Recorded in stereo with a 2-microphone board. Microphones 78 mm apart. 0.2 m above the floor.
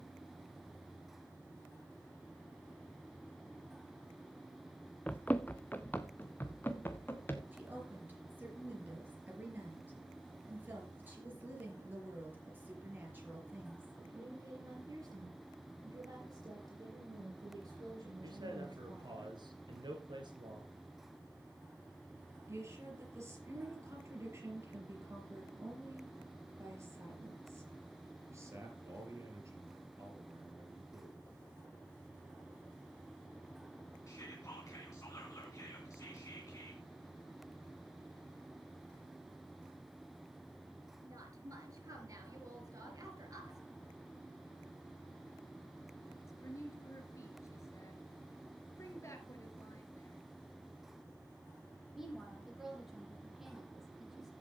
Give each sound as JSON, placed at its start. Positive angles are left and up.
{"t": 5.1, "sound": "running footsteps", "side_deg": 15, "distance_m": 0.8}
{"t": 7.5, "sound": "a woman speaking", "side_deg": -25, "distance_m": 4.5}
{"t": 14.0, "sound": "a woman speaking", "side_deg": -50, "distance_m": 4.5}
{"t": 18.2, "sound": "a man speaking", "side_deg": -60, "distance_m": 3.5}
{"t": 22.5, "sound": "a woman speaking", "side_deg": -35, "distance_m": 4.0}
{"t": 28.2, "sound": "a man speaking", "side_deg": -35, "distance_m": 5.0}
{"t": 34.1, "sound": "whispering", "side_deg": 40, "distance_m": 2.0}
{"t": 41.0, "sound": "a woman speaking", "side_deg": -45, "distance_m": 4.0}
{"t": 46.3, "sound": "a woman speaking", "side_deg": 40, "distance_m": 3.0}
{"t": 51.9, "sound": "a woman speaking", "side_deg": -5, "distance_m": 6.0}